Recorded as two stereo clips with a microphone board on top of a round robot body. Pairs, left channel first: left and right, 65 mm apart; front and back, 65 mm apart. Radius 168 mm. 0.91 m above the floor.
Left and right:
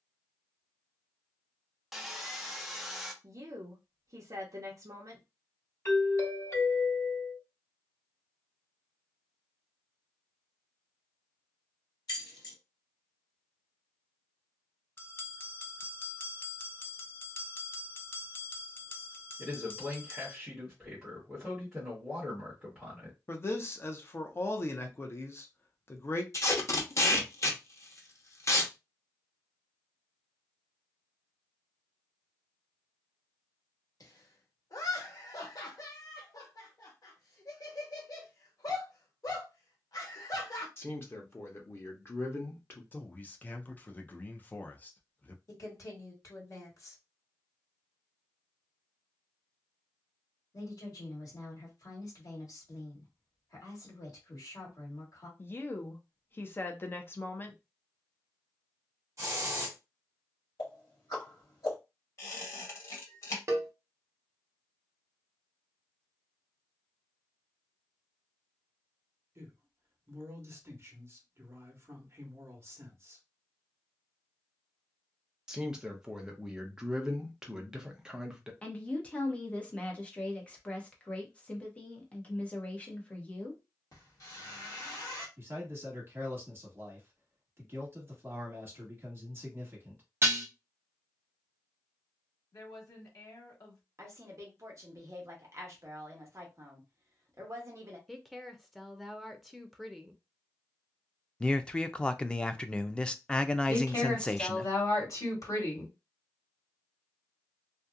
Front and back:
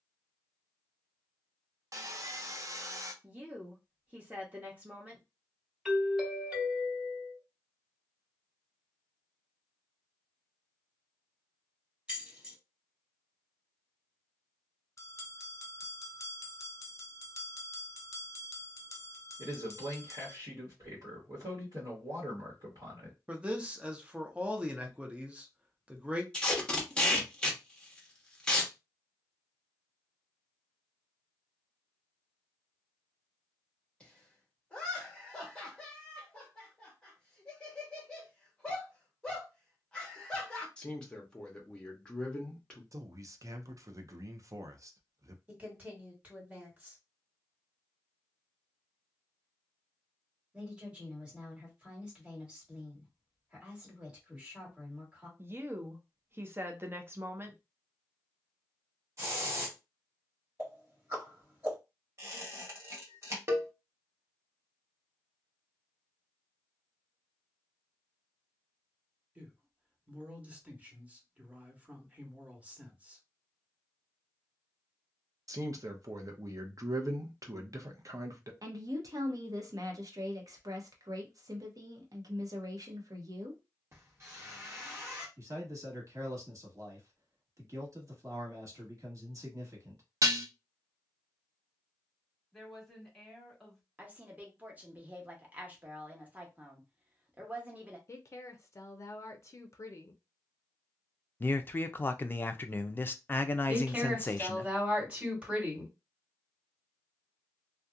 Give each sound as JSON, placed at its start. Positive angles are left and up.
{"t": 1.9, "sound": "sawing", "azimuth_deg": -175, "distance_m": 0.7}
{"t": 3.2, "sound": "a woman speaking", "azimuth_deg": -110, "distance_m": 0.7}
{"t": 5.8, "sound": "a doorbell", "azimuth_deg": 100, "distance_m": 1.7}
{"t": 12.1, "sound": "keys jangling", "azimuth_deg": 110, "distance_m": 1.7}
{"t": 15.0, "sound": "a bell", "azimuth_deg": 35, "distance_m": 0.6}
{"t": 19.4, "sound": "a man speaking", "azimuth_deg": 180, "distance_m": 1.1}
{"t": 23.3, "sound": "a man speaking", "azimuth_deg": 120, "distance_m": 0.8}
{"t": 26.3, "sound": "tape being pulled", "azimuth_deg": 75, "distance_m": 1.0}
{"t": 34.0, "sound": "laughter", "azimuth_deg": 75, "distance_m": 1.2}
{"t": 40.8, "sound": "a man speaking", "azimuth_deg": 70, "distance_m": 0.9}
{"t": 42.9, "sound": "a man speaking", "azimuth_deg": 150, "distance_m": 0.6}
{"t": 45.5, "sound": "a woman speaking", "azimuth_deg": 115, "distance_m": 1.7}
{"t": 50.5, "sound": "a woman speaking", "azimuth_deg": 105, "distance_m": 1.5}
{"t": 55.4, "sound": "a woman speaking", "azimuth_deg": 135, "distance_m": 0.7}
{"t": 59.2, "sound": "a hiss", "azimuth_deg": -135, "distance_m": 1.1}
{"t": 60.6, "sound": "ticking", "azimuth_deg": 120, "distance_m": 1.0}
{"t": 62.2, "sound": "a squeak", "azimuth_deg": 135, "distance_m": 1.3}
{"t": 63.5, "sound": "a cowbell", "azimuth_deg": -130, "distance_m": 0.8}
{"t": 69.3, "sound": "a man speaking", "azimuth_deg": -115, "distance_m": 1.1}
{"t": 75.5, "sound": "a man speaking", "azimuth_deg": -170, "distance_m": 0.7}
{"t": 78.6, "sound": "a woman speaking", "azimuth_deg": 160, "distance_m": 0.9}
{"t": 83.9, "sound": "a squeak", "azimuth_deg": 125, "distance_m": 1.1}
{"t": 85.4, "sound": "a man speaking", "azimuth_deg": -140, "distance_m": 1.3}
{"t": 90.2, "sound": "dishes clattering", "azimuth_deg": -140, "distance_m": 0.6}
{"t": 92.5, "sound": "a woman speaking", "azimuth_deg": 85, "distance_m": 1.4}
{"t": 94.0, "sound": "a woman speaking", "azimuth_deg": -115, "distance_m": 1.0}
{"t": 98.1, "sound": "a woman speaking", "azimuth_deg": 5, "distance_m": 0.6}
{"t": 101.4, "sound": "a man speaking", "azimuth_deg": 25, "distance_m": 0.5}
{"t": 103.7, "sound": "a woman speaking", "azimuth_deg": 110, "distance_m": 1.7}